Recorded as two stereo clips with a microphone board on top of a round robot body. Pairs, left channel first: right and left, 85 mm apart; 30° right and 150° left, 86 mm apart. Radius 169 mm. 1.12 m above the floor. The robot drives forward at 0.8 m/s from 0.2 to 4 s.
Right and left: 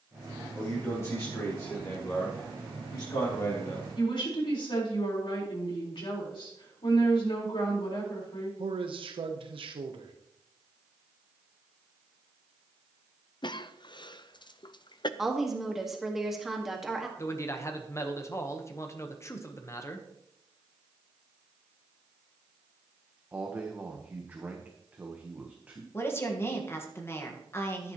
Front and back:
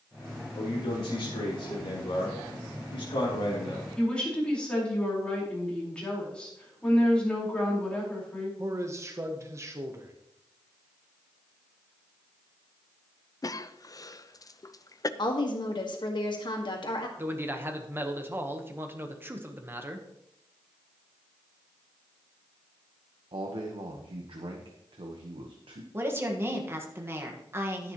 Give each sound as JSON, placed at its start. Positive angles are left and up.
{"t": 0.5, "sound": "a man speaking", "azimuth_deg": -30, "distance_m": 4.5}
{"t": 4.0, "sound": "a woman speaking", "azimuth_deg": -110, "distance_m": 4.5}
{"t": 8.6, "sound": "a man speaking", "azimuth_deg": 95, "distance_m": 1.1}
{"t": 13.4, "sound": "a cough", "azimuth_deg": -75, "distance_m": 0.7}
{"t": 15.2, "sound": "a woman speaking", "azimuth_deg": 0, "distance_m": 1.7}
{"t": 17.2, "sound": "a man speaking", "azimuth_deg": -145, "distance_m": 1.2}
{"t": 23.3, "sound": "a man speaking", "azimuth_deg": 160, "distance_m": 1.2}
{"t": 25.9, "sound": "a woman speaking", "azimuth_deg": -150, "distance_m": 1.6}